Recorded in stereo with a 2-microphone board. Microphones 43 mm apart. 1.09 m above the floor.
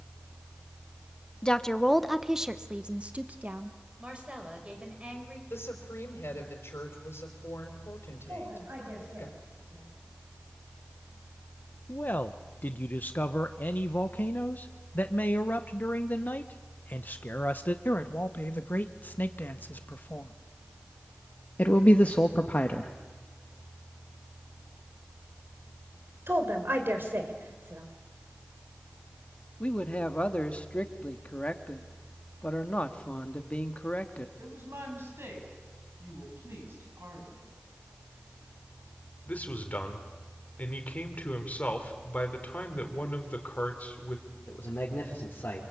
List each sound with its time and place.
1.4 s a woman speaking: 20° left (ahead or behind), 0.9 m; by 3.7 s 45° right (ahead or behind), 1.5 m
4.0 s a woman speaking: 25° right (ahead or behind), 5 m
5.5 s a woman speaking: 80° left, 4 m
8.3 s a woman speaking: 90° right, 5.5 m
11.9 s a man speaking: 45° left (ahead or behind), 0.9 m
17.9 s a man speaking: 50° left (ahead or behind), 1.4 m
21.6 s a man speaking: 40° left (ahead or behind), 1.1 m
26.3 s a woman speaking: 65° right (ahead or behind), 3.5 m
29.6 s a man speaking: 30° left (ahead or behind), 1.5 m
34.4 s a woman speaking: 85° right, 7 m
39.3 s a man speaking: 40° left (ahead or behind), 3.5 m
44.5 s a man speaking: 45° left (ahead or behind), 4 m